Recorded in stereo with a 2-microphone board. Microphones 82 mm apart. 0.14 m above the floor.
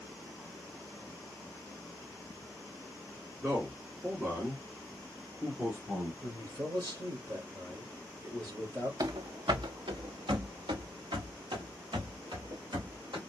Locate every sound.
3.4 s a man speaking: 30° right (ahead or behind), 1.9 m; by 6.1 s 10° right (ahead or behind), 2.0 m
6.2 s a man speaking: 60° right (ahead or behind), 2.5 m
9.0 s running footsteps: 50° right (ahead or behind), 0.5 m; by 13.2 s 75° right (ahead or behind), 2.5 m